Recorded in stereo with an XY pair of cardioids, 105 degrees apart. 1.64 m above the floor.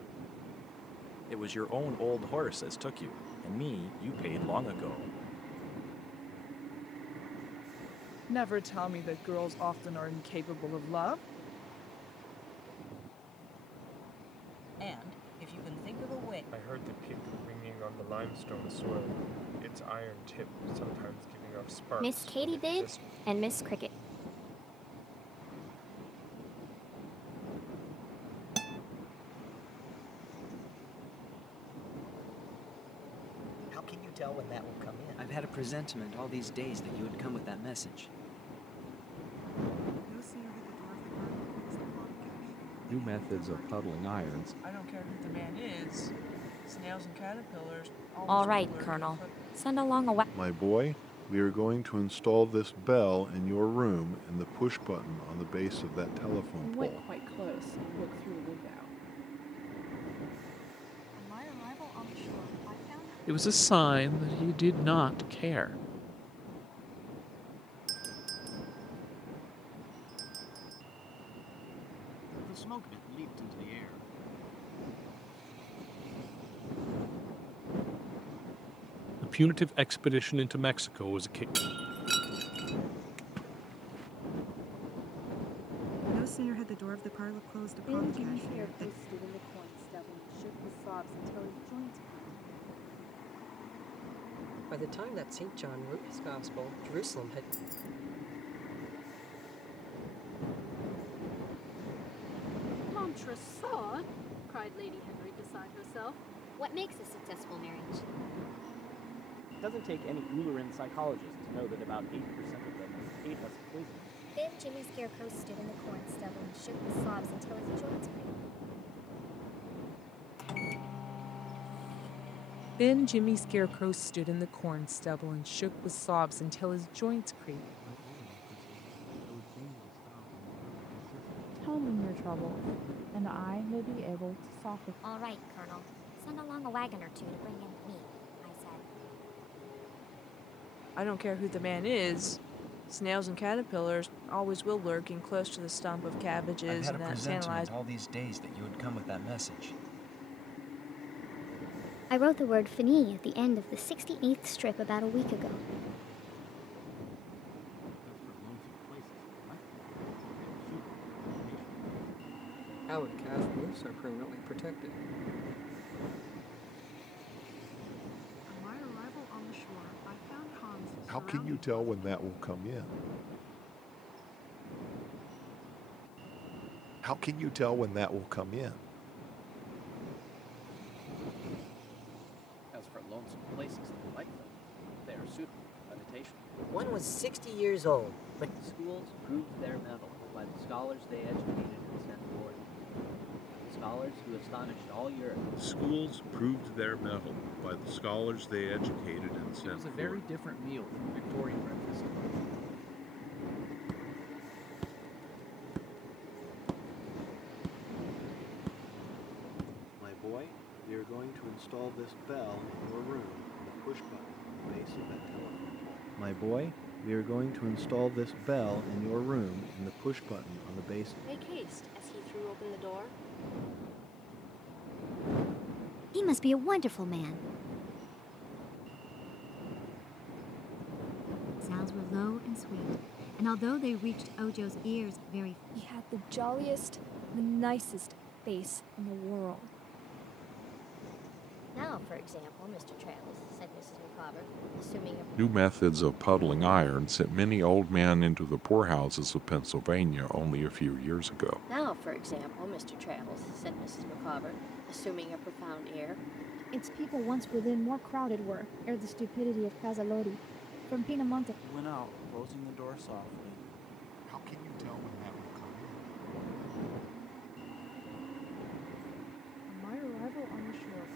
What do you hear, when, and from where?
1.3 s a man speaking: 15° left
8.3 s a woman speaking: 60° left
14.8 s a woman speaking: 10° left
16.5 s a man speaking: 55° right
22.0 s a woman speaking: 10° right
28.6 s a guitar: 30° right
33.7 s a man speaking: 60° left
35.2 s a man speaking: 20° left
40.1 s a woman speaking: 45° right
42.9 s a man speaking: 35° right
44.6 s a woman speaking: 25° left
48.3 s a woman speaking: 10° left
50.3 s a man speaking: 5° right
56.6 s a woman speaking: 45° right
61.2 s a woman speaking: 5° right
63.3 s a woman speaking: 10° left
67.9 s a doorbell: 65° right
72.4 s a man speaking: 65° left
79.2 s a man speaking: 20° right
81.5 s breaking glass: 30° right
83.2 s a splash: 15° right
86.1 s a woman speaking: 65° right
87.9 s a woman speaking: 60° left
94.7 s a man speaking: 50° right
97.5 s keys jangling: 10° left
102.9 s a woman speaking: 35° left
106.6 s a woman speaking: 30° left
109.6 s a man speaking: 55° right
114.4 s a woman speaking: 5° left
120.4 s a microwave: 55° left
122.8 s a woman speaking: 65° left
127.9 s a man speaking: 10° right
131.6 s a woman speaking: 30° right
135.0 s a woman speaking: 50° left
141.0 s a woman speaking: 40° left
146.7 s a man speaking: 20° right
152.1 s a woman speaking: 60° left
158.1 s a man speaking: 40° left
162.9 s a man speaking: 10° left
168.5 s a woman speaking: 50° left
171.1 s a man speaking: 20° left
177.0 s a man speaking: 55° right
182.7 s a man speaking: 10° right
186.7 s a man speaking: 55° left
188.6 s a man speaking: 60° left
195.6 s a man speaking: 50° left
199.6 s a man speaking: 5° left
203.9 s footsteps: 25° right
210.0 s a man speaking: 70° left
216.2 s a man speaking: 25° right
221.3 s a woman speaking: 15° left
226.1 s a woman speaking: 15° left
231.6 s a woman speaking: 45° left
235.8 s a woman speaking: 65° right
241.8 s a woman speaking: 45° left
245.4 s a man speaking: 60° right
251.7 s a woman speaking: straight ahead
256.7 s a woman speaking: 10° right
261.6 s a man speaking: 65° left
264.3 s a man speaking: 60° right
269.7 s a woman speaking: 40° left